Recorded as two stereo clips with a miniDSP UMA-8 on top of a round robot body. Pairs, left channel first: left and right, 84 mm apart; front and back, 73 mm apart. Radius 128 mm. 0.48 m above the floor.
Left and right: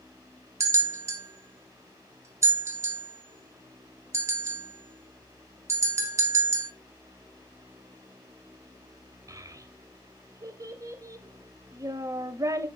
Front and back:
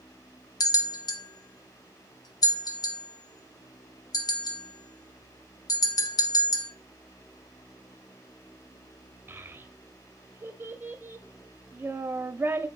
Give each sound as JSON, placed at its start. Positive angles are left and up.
{"t": 0.6, "sound": "a bell", "azimuth_deg": -30, "distance_m": 0.9}
{"t": 9.3, "sound": "a child speaking", "azimuth_deg": -125, "distance_m": 1.0}